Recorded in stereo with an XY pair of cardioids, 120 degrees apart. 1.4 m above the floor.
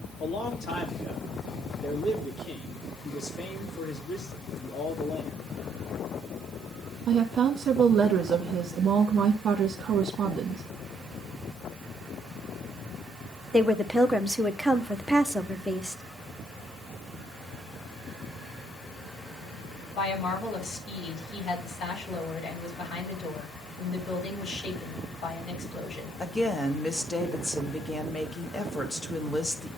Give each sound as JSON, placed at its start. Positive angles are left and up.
{"t": 0.2, "sound": "a man speaking", "azimuth_deg": 45, "distance_m": 3.0}
{"t": 7.1, "sound": "a woman speaking", "azimuth_deg": -50, "distance_m": 1.4}
{"t": 13.5, "sound": "a woman speaking", "azimuth_deg": 0, "distance_m": 1.1}
{"t": 19.9, "sound": "a woman speaking", "azimuth_deg": 60, "distance_m": 8.0}
{"t": 26.2, "sound": "a woman speaking", "azimuth_deg": 20, "distance_m": 2.0}